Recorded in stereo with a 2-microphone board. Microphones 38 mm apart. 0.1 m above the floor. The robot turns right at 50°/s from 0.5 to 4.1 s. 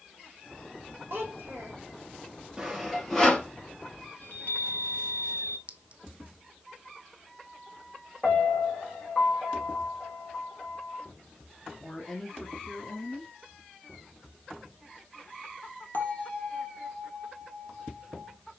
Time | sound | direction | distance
1.1 | a child speaking | 110° right | 3.5 m
2.6 | sawing | 15° right (ahead or behind) | 2.5 m
4.2 | a chime | 45° left (ahead or behind) | 2.5 m
5.7 | a clink | 35° right (ahead or behind) | 0.8 m
8.2 | a piano | 35° left (ahead or behind) | 3.5 m
11.8 | a woman speaking | 15° left (ahead or behind) | 1.1 m
15.9 | a bell | 60° left (ahead or behind) | 2 m